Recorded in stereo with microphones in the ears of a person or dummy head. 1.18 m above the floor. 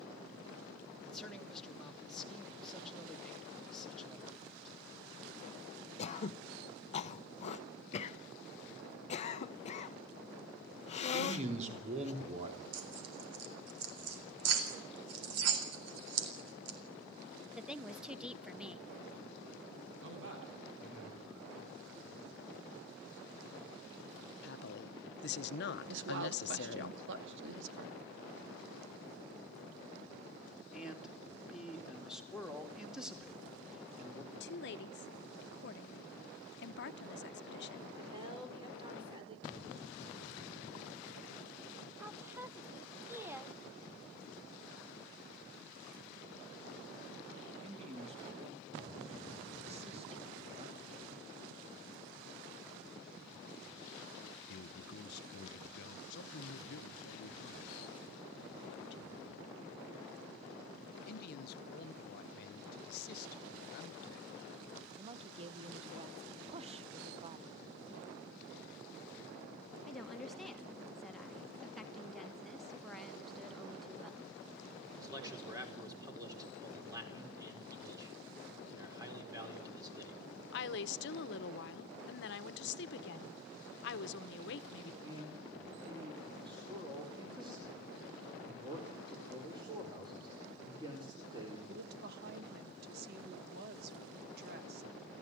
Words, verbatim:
Concerning Mister Moffat's scheme for such another date, such another date. Use warm water. The thing was too deep for me. Happily, this is not this a necessary question. And bee and the squirrel anticipate. The two ladies, accordingly, embarked on this expedition. Well, we have done sadly. How perfectly clear. Indians warned the white men to desist from the rampart. The monkey gave the Indians a push with his body. I don't understand, said I, affecting denseness, for I understood only too well. His lectures were afterwards published in both Latin and English, and are highly valued to this day. I lay still a little while, and then I went to sleep again. I was only awake maybe. Against the day, looked behind him to see who it was with the dress.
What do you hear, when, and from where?
1.1 s a man speaking: centre (ahead or behind), 2.5 m
6.0 s throat clearing: 40° left (ahead or behind), 0.6 m
11.1 s a man speaking: 40° right (ahead or behind), 3 m
12.7 s tearing paper: 85° right, 4 m
17.6 s a woman speaking: 5° right (ahead or behind), 1.0 m
20.0 s a man speaking: 75° right (ahead or behind), 8.5 m
24.4 s a woman speaking: 55° left (ahead or behind), 0.9 m
25.9 s a woman speaking: 70° right (ahead or behind), 2.0 m
30.7 s a man speaking: 5° left (ahead or behind), 2.5 m
34.3 s a woman speaking: 60° left (ahead or behind), 0.9 m
38.0 s a woman speaking: 30° right (ahead or behind), 5 m
42.0 s a woman speaking: 5° right (ahead or behind), 0.8 m
47.6 s a man speaking: 25° right (ahead or behind), 2.5 m
54.5 s a man speaking: 55° left (ahead or behind), 0.6 m
56.1 s a man speaking: 60° left (ahead or behind), 1.0 m
61.0 s a man speaking: 55° left (ahead or behind), 0.6 m
65.0 s a woman speaking: 25° right (ahead or behind), 0.5 m
69.9 s a woman speaking: 10° left (ahead or behind), 1.5 m
75.0 s a man speaking: 20° right (ahead or behind), 4.5 m
80.5 s a woman speaking: 60° left (ahead or behind), 1.2 m
85.0 s a man speaking: 20° right (ahead or behind), 3.5 m
91.7 s a woman speaking: 60° right (ahead or behind), 1.7 m